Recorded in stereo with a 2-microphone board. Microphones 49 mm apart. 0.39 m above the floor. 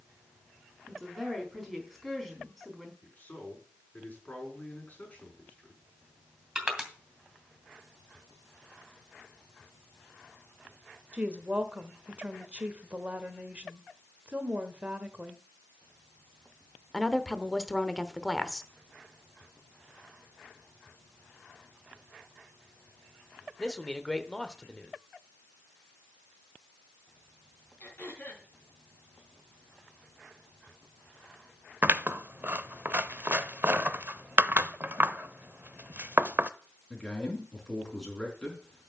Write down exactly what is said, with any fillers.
"It's a very pretty excursion," said Win. "If so, it is probably an exceptional history." "She is welcome," returned the chief of the latter nation, still more emphatically. Another pebble was thrown against the glass. "This will mean a great loss to the news." Again, a fort was erected,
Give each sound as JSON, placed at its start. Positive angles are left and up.
{"t": 0.9, "sound": "a woman speaking", "side_deg": 0, "distance_m": 4.0}
{"t": 3.0, "sound": "a man speaking", "side_deg": 35, "distance_m": 5.0}
{"t": 6.5, "sound": "crushing", "side_deg": -15, "distance_m": 2.5}
{"t": 11.1, "sound": "a woman speaking", "side_deg": -25, "distance_m": 1.3}
{"t": 16.9, "sound": "a woman speaking", "side_deg": 5, "distance_m": 0.8}
{"t": 23.6, "sound": "a man speaking", "side_deg": 10, "distance_m": 1.0}
{"t": 27.8, "sound": "throat clearing", "side_deg": 35, "distance_m": 3.5}
{"t": 31.8, "sound": "scissors", "side_deg": -45, "distance_m": 0.5}
{"t": 36.9, "sound": "a man speaking", "side_deg": 15, "distance_m": 4.0}